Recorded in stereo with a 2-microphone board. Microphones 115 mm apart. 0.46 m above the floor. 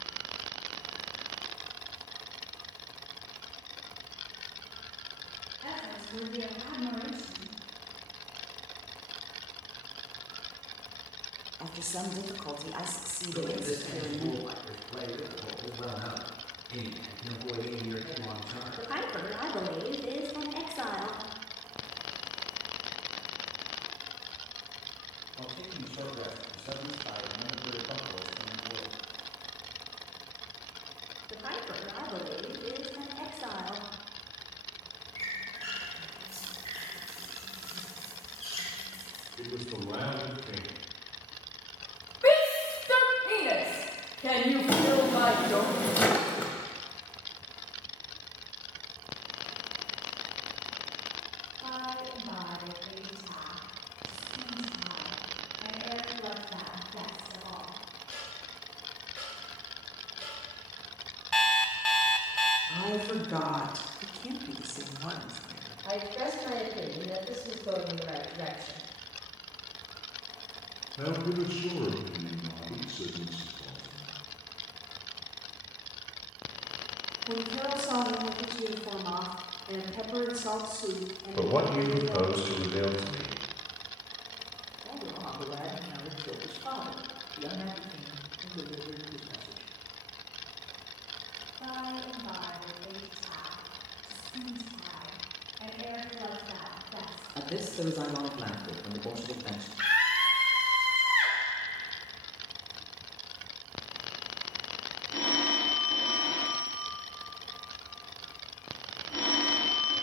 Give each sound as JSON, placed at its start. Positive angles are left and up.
{"t": 5.6, "sound": "a woman speaking", "side_deg": -55, "distance_m": 3.0}
{"t": 11.6, "sound": "a woman speaking", "side_deg": -20, "distance_m": 0.8}
{"t": 13.3, "sound": "a man speaking", "side_deg": 50, "distance_m": 2.0}
{"t": 18.8, "sound": "a woman speaking", "side_deg": -5, "distance_m": 1.2}
{"t": 25.4, "sound": "a man speaking", "side_deg": -65, "distance_m": 2.5}
{"t": 31.3, "sound": "a woman speaking", "side_deg": -20, "distance_m": 1.2}
{"t": 35.1, "sound": "a squeak", "side_deg": -75, "distance_m": 2.5}
{"t": 39.4, "sound": "a man speaking", "side_deg": -25, "distance_m": 1.5}
{"t": 42.2, "sound": "a shout", "side_deg": 30, "distance_m": 2.0}
{"t": 44.7, "sound": "a drawer", "side_deg": 15, "distance_m": 0.6}
{"t": 51.6, "sound": "a woman speaking", "side_deg": -75, "distance_m": 3.5}
{"t": 58.1, "sound": "ticking", "side_deg": 15, "distance_m": 3.5}
{"t": 61.3, "sound": "an alarm clock", "side_deg": 5, "distance_m": 0.6}
{"t": 62.7, "sound": "a woman speaking", "side_deg": 10, "distance_m": 1.1}
{"t": 64.0, "sound": "a woman speaking", "side_deg": 0, "distance_m": 0.8}
{"t": 65.8, "sound": "a woman speaking", "side_deg": -30, "distance_m": 1.9}
{"t": 71.0, "sound": "a man speaking", "side_deg": 35, "distance_m": 1.1}
{"t": 77.3, "sound": "a woman speaking", "side_deg": -40, "distance_m": 1.1}
{"t": 81.4, "sound": "a man speaking", "side_deg": 25, "distance_m": 1.4}
{"t": 84.8, "sound": "a man speaking", "side_deg": -5, "distance_m": 1.6}
{"t": 91.6, "sound": "a woman speaking", "side_deg": -55, "distance_m": 2.5}
{"t": 97.3, "sound": "a man speaking", "side_deg": 10, "distance_m": 0.8}
{"t": 99.8, "sound": "a scream", "side_deg": -10, "distance_m": 1.7}
{"t": 105.1, "sound": "a phone ringing", "side_deg": 35, "distance_m": 2.5}